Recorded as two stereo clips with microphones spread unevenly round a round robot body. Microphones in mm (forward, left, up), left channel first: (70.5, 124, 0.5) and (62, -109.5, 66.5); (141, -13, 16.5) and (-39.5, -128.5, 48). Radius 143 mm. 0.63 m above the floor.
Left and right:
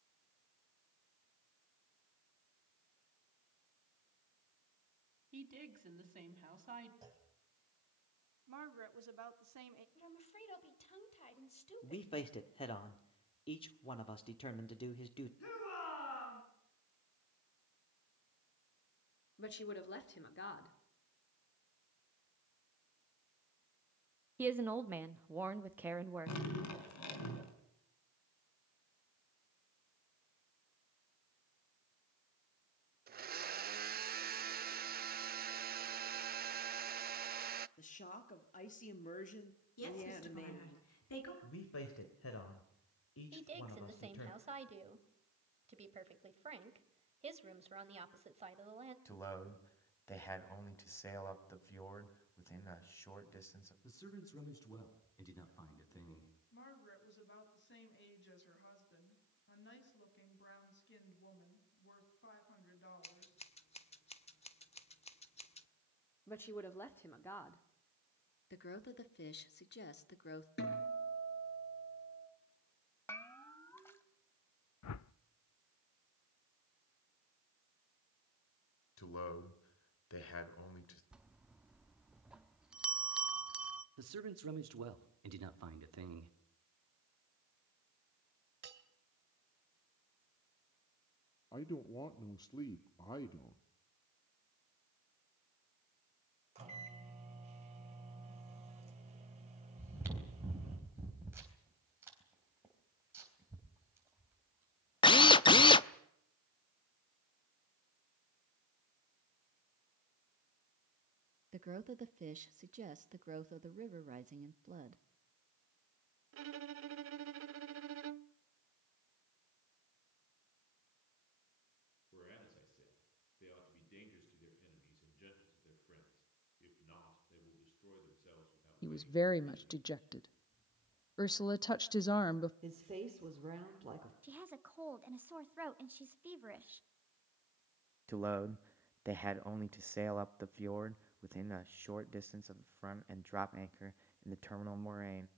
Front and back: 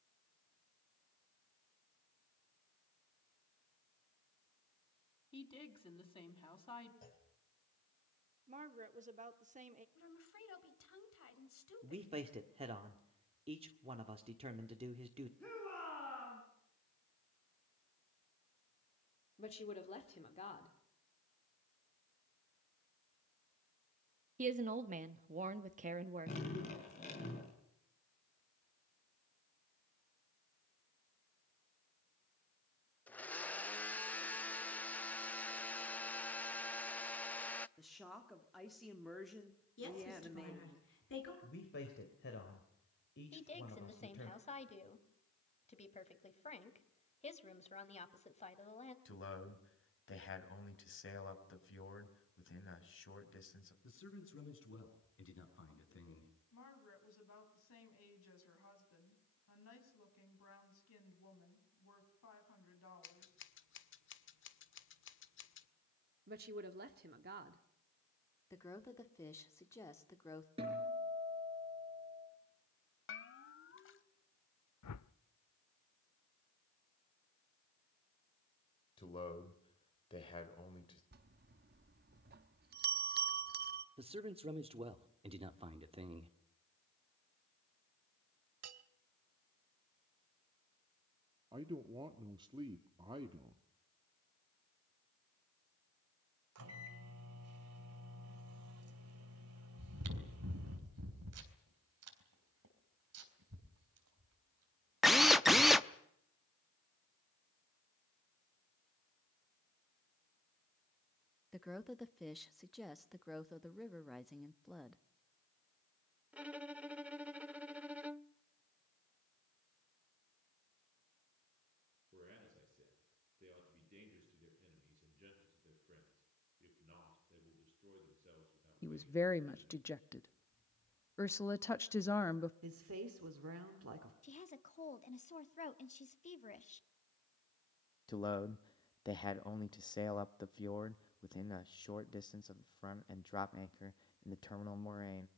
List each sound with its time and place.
5.3 s a woman speaking: 35° right, 4.5 m
7.0 s a clunk: 20° right, 7 m
8.5 s a woman speaking: 90° right, 1.9 m
9.9 s a woman speaking: 30° left, 3.5 m
11.8 s a man speaking: 145° left, 1.7 m
15.4 s a shout: 115° left, 6 m
19.4 s a woman speaking: 90° left, 2 m
24.4 s a woman speaking: 170° left, 1.0 m
26.3 s dripping: 95° left, 4.5 m
33.1 s a blender: 35° right, 0.7 m
37.8 s a woman speaking: 115° left, 1.8 m
39.8 s a woman speaking: 75° left, 9.5 m
41.4 s a man speaking: 75° left, 2.5 m
43.3 s a woman speaking: 25° right, 3 m
49.0 s a man speaking: 10° left, 4.5 m
53.8 s a man speaking: 15° left, 6.5 m
56.5 s a woman speaking: 55° left, 6 m
63.0 s scissors: 35° left, 1.8 m
66.3 s a woman speaking: 160° left, 1.2 m
68.5 s a woman speaking: 105° left, 1.5 m
70.6 s a guitar: 140° left, 5 m
73.1 s a bell: 10° left, 1.8 m
74.8 s a whoosh: 65° left, 0.5 m
79.0 s a man speaking: 100° left, 2.5 m
81.1 s a bell: 170° left, 0.8 m
84.0 s a man speaking: 80° right, 1.5 m
88.6 s a bell: 150° right, 1.6 m
91.5 s a man speaking: 140° left, 1.0 m
96.5 s a microwave: 165° right, 3 m
99.8 s chewing: 175° right, 3.5 m
105.0 s a drill: 110° left, 0.6 m
111.5 s a woman speaking: 40° right, 0.8 m
116.3 s a violin: 65° right, 0.6 m
122.1 s a man speaking: 150° left, 9.5 m
128.8 s a woman speaking: 85° left, 0.6 m
132.6 s a woman speaking: 165° right, 2.5 m
134.2 s a woman speaking: 5° left, 1.5 m
138.1 s a man speaking: 10° left, 0.6 m